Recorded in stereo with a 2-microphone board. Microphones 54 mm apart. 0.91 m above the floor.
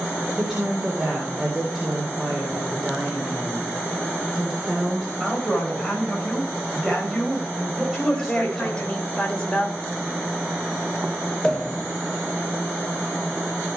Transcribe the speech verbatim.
He turned about as if to inquire of the dying man, and found... How do I depend on you? Damn you! You put you in this very kind to me, God Isabel.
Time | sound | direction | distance
0.4 | a woman speaking | 10° right (ahead or behind) | 3.5 m
5.2 | a woman speaking | centre (ahead or behind) | 4.5 m
8.0 | a woman speaking | 20° left (ahead or behind) | 3 m
11.4 | a pop | 20° left (ahead or behind) | 0.9 m